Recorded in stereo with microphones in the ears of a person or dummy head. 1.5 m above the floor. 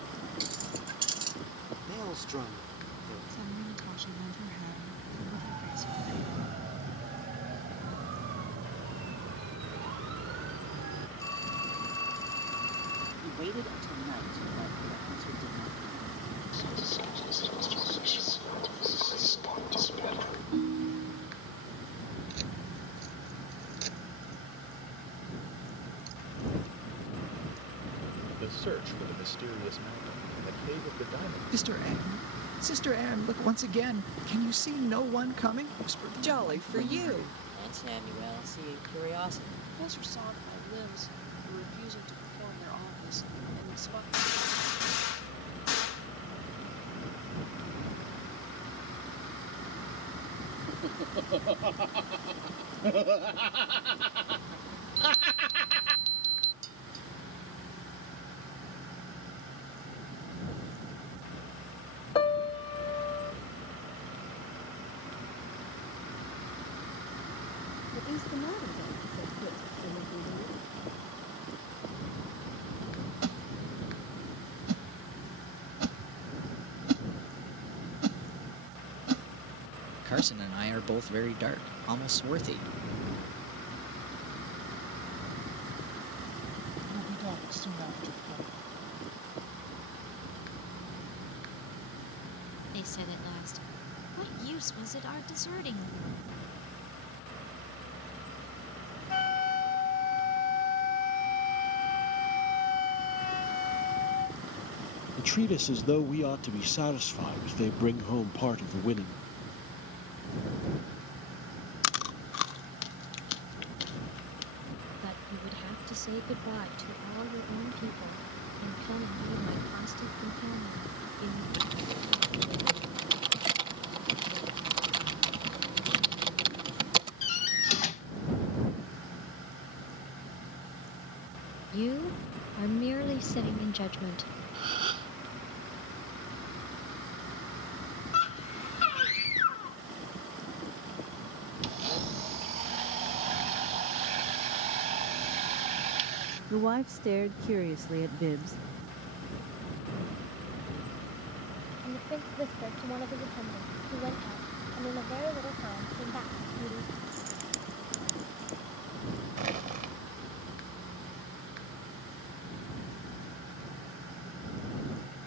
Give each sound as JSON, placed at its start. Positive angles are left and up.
{"t": 0.4, "sound": "keys jangling", "side_deg": -25}
{"t": 1.8, "sound": "a man speaking", "side_deg": -25}
{"t": 3.3, "sound": "a woman speaking", "side_deg": -50}
{"t": 5.3, "sound": "a siren", "side_deg": -30}
{"t": 11.2, "sound": "a phone ringing", "side_deg": 20}
{"t": 13.2, "sound": "a man speaking", "side_deg": -30}
{"t": 16.5, "sound": "whispering", "side_deg": 45}
{"t": 20.5, "sound": "a ringtone", "side_deg": -60}
{"t": 22.2, "sound": "keys jangling", "side_deg": -75}
{"t": 28.4, "sound": "a man speaking", "side_deg": -50}
{"t": 31.5, "sound": "a man speaking", "side_deg": -60}
{"t": 36.2, "sound": "a woman speaking", "side_deg": -65}
{"t": 37.5, "sound": "a man speaking", "side_deg": -35}
{"t": 39.6, "sound": "a woman speaking", "side_deg": -60}
{"t": 44.1, "sound": "a gunshot", "side_deg": 65}
{"t": 50.7, "sound": "laughter", "side_deg": -55}
{"t": 55.0, "sound": "a bell", "side_deg": -45}
{"t": 56.6, "sound": "dishes clattering", "side_deg": -45}
{"t": 62.1, "sound": "a piano", "side_deg": 25}
{"t": 68.0, "sound": "a woman speaking", "side_deg": 30}
{"t": 73.2, "sound": "a whoosh", "side_deg": -75}
{"t": 80.0, "sound": "a man speaking", "side_deg": -65}
{"t": 86.8, "sound": "a woman speaking", "side_deg": -30}
{"t": 92.7, "sound": "a woman speaking", "side_deg": 80}
{"t": 99.1, "sound": "a flute", "side_deg": 40}
{"t": 105.2, "sound": "a man speaking", "side_deg": 30}
{"t": 111.8, "sound": "chewing", "side_deg": 70}
{"t": 115.0, "sound": "a woman speaking", "side_deg": -80}
{"t": 121.5, "sound": "typing on a keyboard", "side_deg": -25}
{"t": 127.2, "sound": "a door slam", "side_deg": 45}
{"t": 131.7, "sound": "a woman speaking", "side_deg": 50}
{"t": 134.5, "sound": "a gasp", "side_deg": -30}
{"t": 138.1, "sound": "a scream", "side_deg": 35}
{"t": 141.6, "sound": "a blender", "side_deg": -35}
{"t": 146.5, "sound": "a woman speaking", "side_deg": -50}
{"t": 151.8, "sound": "a woman speaking", "side_deg": 0}
{"t": 157.1, "sound": "a crack", "side_deg": -50}
{"t": 159.4, "sound": "crushing", "side_deg": -45}